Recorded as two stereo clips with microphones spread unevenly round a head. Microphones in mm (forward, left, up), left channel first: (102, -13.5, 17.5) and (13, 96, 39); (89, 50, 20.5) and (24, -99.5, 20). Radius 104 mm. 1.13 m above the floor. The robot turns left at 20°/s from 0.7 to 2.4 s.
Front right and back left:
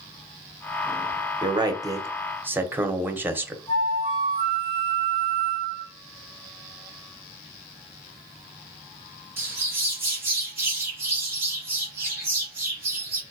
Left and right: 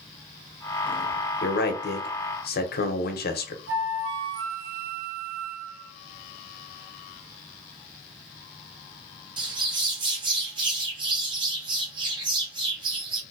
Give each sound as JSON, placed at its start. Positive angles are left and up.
{"t": 1.4, "sound": "a man speaking", "azimuth_deg": 70, "distance_m": 1.0}
{"t": 3.7, "sound": "a flute", "azimuth_deg": -120, "distance_m": 2.5}
{"t": 9.4, "sound": "a bird", "azimuth_deg": -170, "distance_m": 0.6}